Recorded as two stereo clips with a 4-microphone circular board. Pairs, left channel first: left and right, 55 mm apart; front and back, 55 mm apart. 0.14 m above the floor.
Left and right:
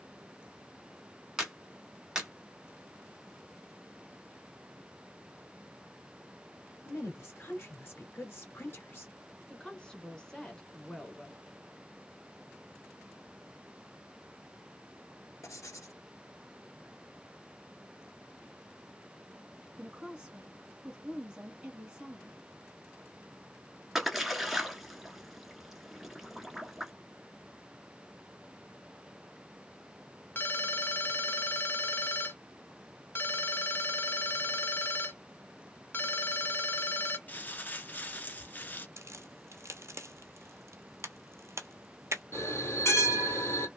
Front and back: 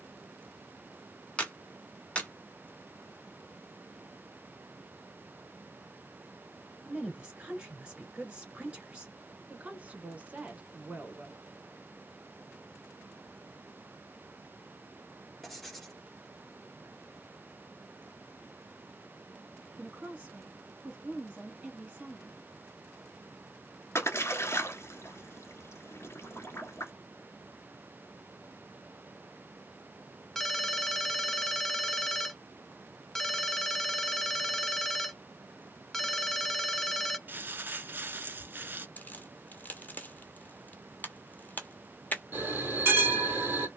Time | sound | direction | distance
1.4 | a clap | 20° right | 1.4 m
6.8 | a woman speaking | 115° left | 1.9 m
9.5 | a woman speaking | 150° left | 1.2 m
15.4 | writing | 85° left | 1.2 m
19.8 | a woman speaking | 145° right | 1.1 m
23.9 | a splash | 5° right | 1.0 m
30.4 | a ringtone | 80° left | 0.7 m
37.3 | crumpling | 140° left | 0.6 m
39.0 | a crack | 55° right | 0.8 m
42.3 | a bell | 130° left | 1.4 m